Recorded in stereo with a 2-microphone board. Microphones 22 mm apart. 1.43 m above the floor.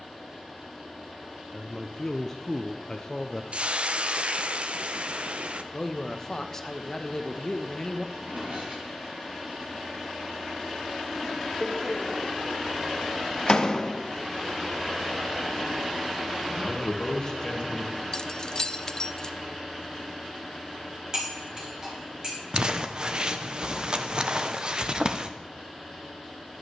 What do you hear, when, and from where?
1.5 s a man speaking: 15° left (ahead or behind), 0.7 m
3.5 s a hiss: 55° right (ahead or behind), 0.6 m
5.7 s a man speaking: 25° left (ahead or behind), 0.9 m
8.2 s a drawer: 80° right, 6.5 m
11.6 s a door slam: 30° left (ahead or behind), 1.1 m
16.4 s a man speaking: 35° left (ahead or behind), 1.6 m
18.1 s keys jangling: 30° left (ahead or behind), 0.6 m
21.1 s cutlery clinking: 30° right (ahead or behind), 4.5 m
22.5 s crumpling: 40° right (ahead or behind), 0.7 m